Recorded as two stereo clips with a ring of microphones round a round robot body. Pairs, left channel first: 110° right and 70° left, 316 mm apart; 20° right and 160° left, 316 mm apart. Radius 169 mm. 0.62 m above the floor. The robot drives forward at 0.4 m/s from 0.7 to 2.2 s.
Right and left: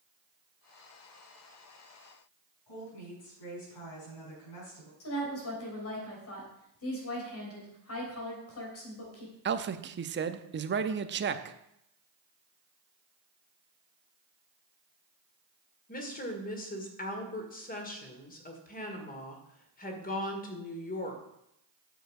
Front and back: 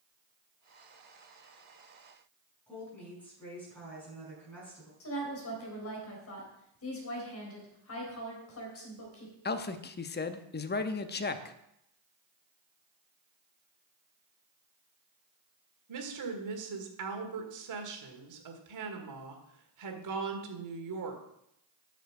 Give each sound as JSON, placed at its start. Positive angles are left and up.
{"t": 2.7, "sound": "a woman speaking", "azimuth_deg": -105, "distance_m": 6.0}
{"t": 5.0, "sound": "a woman speaking", "azimuth_deg": -70, "distance_m": 4.0}
{"t": 9.4, "sound": "a man speaking", "azimuth_deg": 25, "distance_m": 0.7}
{"t": 15.9, "sound": "a woman speaking", "azimuth_deg": -175, "distance_m": 1.8}